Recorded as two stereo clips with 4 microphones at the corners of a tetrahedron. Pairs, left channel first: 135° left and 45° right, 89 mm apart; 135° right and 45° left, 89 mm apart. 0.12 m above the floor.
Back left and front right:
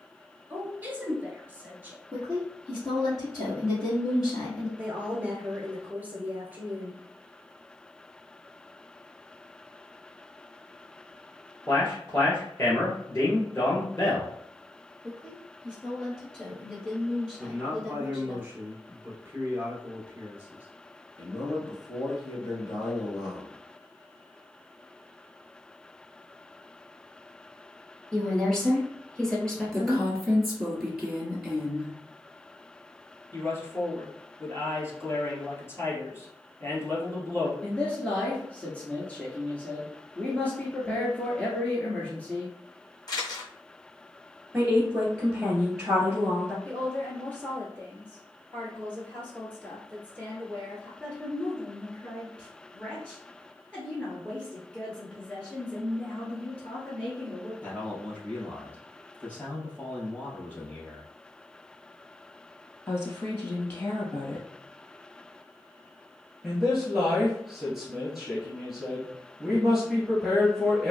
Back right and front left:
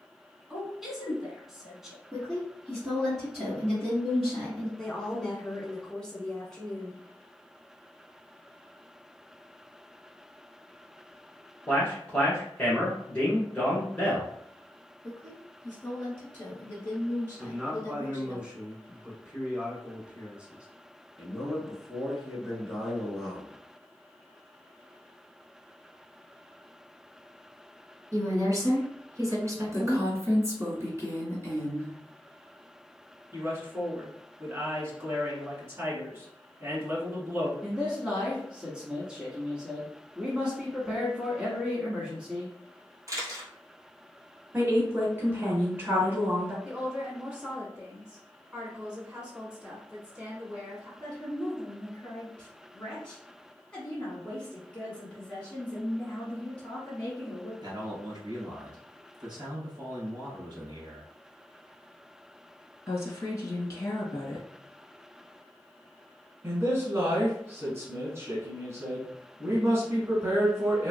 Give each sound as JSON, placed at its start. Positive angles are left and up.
{"t": 0.5, "sound": "a woman speaking", "azimuth_deg": -40, "distance_m": 1.2}
{"t": 2.1, "sound": "a woman speaking", "azimuth_deg": 125, "distance_m": 2.0}
{"t": 4.8, "sound": "a woman speaking", "azimuth_deg": -70, "distance_m": 1.1}
{"t": 11.7, "sound": "a man speaking", "azimuth_deg": 155, "distance_m": 1.5}
{"t": 15.0, "sound": "a woman speaking", "azimuth_deg": -155, "distance_m": 1.2}
{"t": 17.4, "sound": "a man speaking", "azimuth_deg": -20, "distance_m": 1.3}
{"t": 21.2, "sound": "a man speaking", "azimuth_deg": 130, "distance_m": 1.7}
{"t": 28.1, "sound": "a woman speaking", "azimuth_deg": 60, "distance_m": 1.4}
{"t": 29.7, "sound": "a woman speaking", "azimuth_deg": 45, "distance_m": 1.9}
{"t": 33.3, "sound": "a man speaking", "azimuth_deg": 95, "distance_m": 1.6}
{"t": 37.6, "sound": "a man speaking", "azimuth_deg": 100, "distance_m": 1.1}
{"t": 43.1, "sound": "a camera shutter", "azimuth_deg": 95, "distance_m": 1.8}
{"t": 44.5, "sound": "a woman speaking", "azimuth_deg": 30, "distance_m": 1.6}
{"t": 46.6, "sound": "a woman speaking", "azimuth_deg": 105, "distance_m": 1.7}
{"t": 51.0, "sound": "a woman speaking", "azimuth_deg": 175, "distance_m": 1.2}
{"t": 57.6, "sound": "a man speaking", "azimuth_deg": 65, "distance_m": 1.9}
{"t": 62.9, "sound": "a woman speaking", "azimuth_deg": 180, "distance_m": 1.7}
{"t": 66.4, "sound": "a man speaking", "azimuth_deg": 40, "distance_m": 1.3}